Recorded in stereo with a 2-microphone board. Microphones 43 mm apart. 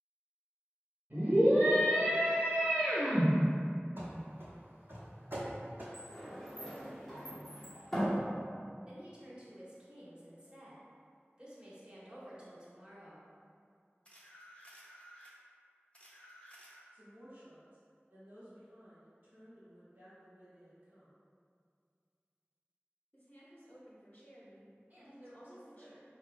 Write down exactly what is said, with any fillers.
Then he turned to his kings and said, "This may stand over till tomorrow." Some more shots, and those behind turned and went back the way they had come. His hand was open for charity, and, and his, his mouth was full.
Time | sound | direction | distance
1.1 | a scream | 55° right (ahead or behind) | 1.4 m
4.0 | running footsteps | 55° right (ahead or behind) | 1.0 m
5.9 | a sliding door | 5° left (ahead or behind) | 0.9 m
8.9 | a woman speaking | 25° right (ahead or behind) | 0.8 m
14.1 | a camera shutter | 25° left (ahead or behind) | 0.7 m
16.9 | a woman speaking | 40° right (ahead or behind) | 1.1 m
23.1 | a woman speaking | 35° left (ahead or behind) | 0.8 m
24.9 | a woman speaking | 45° right (ahead or behind) | 1.4 m